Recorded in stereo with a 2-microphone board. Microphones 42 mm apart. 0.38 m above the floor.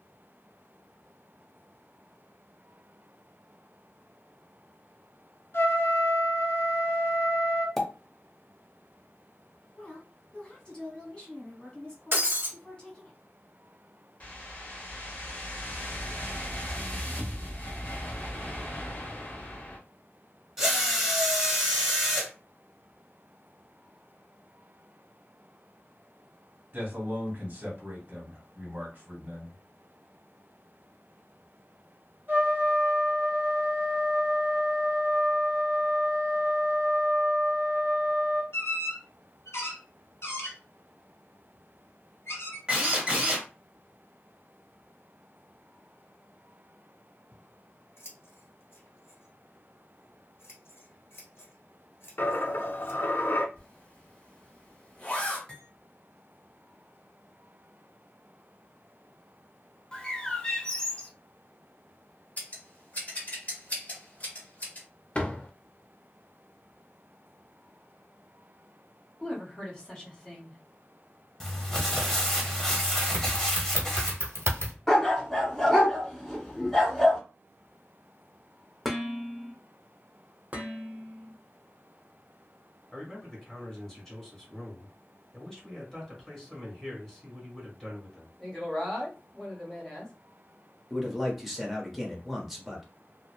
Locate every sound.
5.5 s a trumpet: 75° left (ahead or behind), 0.7 m
7.8 s a pop: 5° left (ahead or behind), 0.7 m
9.8 s a woman speaking: 20° left (ahead or behind), 1.3 m
12.1 s breaking glass: 60° right (ahead or behind), 0.9 m
14.2 s a whoosh: 40° left (ahead or behind), 1.1 m
20.6 s a drill: 5° right (ahead or behind), 0.9 m
26.7 s a man speaking: 35° right (ahead or behind), 1.4 m
32.3 s a trumpet: 50° right (ahead or behind), 1.3 m
38.5 s a squeak: 85° left, 1.1 m
42.7 s a drill: 20° right (ahead or behind), 1.4 m
47.3 s scissors: 70° left (ahead or behind), 1.2 m
52.2 s a dropped coin: 55° left (ahead or behind), 0.6 m
53.5 s a zipper: 35° left (ahead or behind), 1.0 m
55.5 s cutlery clinking: 20° left (ahead or behind), 1.5 m
59.9 s a bird: 15° left (ahead or behind), 0.7 m
62.4 s scissors: 40° left (ahead or behind), 0.9 m
65.2 s a door slam: 25° left (ahead or behind), 0.5 m
69.2 s a woman speaking: 20° left (ahead or behind), 1.5 m
71.4 s crumpling: 10° left (ahead or behind), 0.7 m
73.1 s typing on a keyboard: 75° right (ahead or behind), 1.2 m
74.9 s a dog barking: 10° left (ahead or behind), 1.1 m
78.8 s dishes clattering: centre (ahead or behind), 0.6 m
80.5 s dishes clattering: 35° right (ahead or behind), 0.8 m
82.9 s a man speaking: 10° left (ahead or behind), 1.6 m
88.4 s a woman speaking: 15° left (ahead or behind), 1.7 m
90.9 s a man speaking: 5° right (ahead or behind), 0.8 m